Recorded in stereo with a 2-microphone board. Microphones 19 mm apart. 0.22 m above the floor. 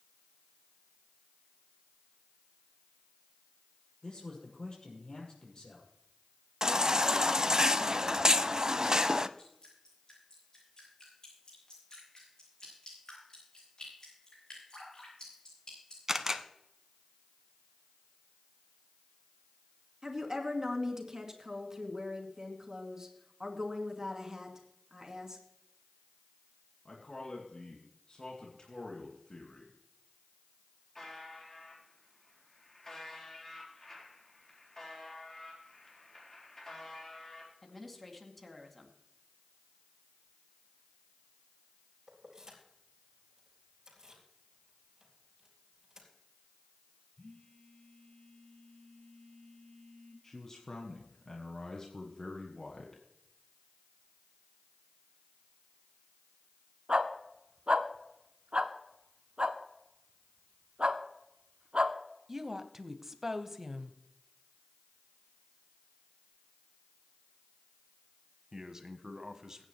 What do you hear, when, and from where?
4.0 s a man speaking: 50° left (ahead or behind), 6.5 m
6.6 s a baby crying: 40° right (ahead or behind), 0.5 m
9.4 s dripping: 40° left (ahead or behind), 6.5 m
16.1 s a camera shutter: 20° right (ahead or behind), 0.9 m
20.0 s a woman speaking: 35° right (ahead or behind), 2.5 m
26.9 s a man speaking: 45° left (ahead or behind), 2.5 m
30.9 s a buzzer: 20° left (ahead or behind), 4 m
37.6 s a woman speaking: 10° left (ahead or behind), 2 m
42.1 s keys jangling: 40° right (ahead or behind), 4 m
47.2 s a phone buzzing: 60° left (ahead or behind), 6 m
50.2 s a man speaking: 35° left (ahead or behind), 1.6 m
56.9 s a dog barking: 65° right (ahead or behind), 1.1 m
62.3 s a woman speaking: 20° right (ahead or behind), 1.0 m
68.5 s a man speaking: 35° right (ahead or behind), 1.4 m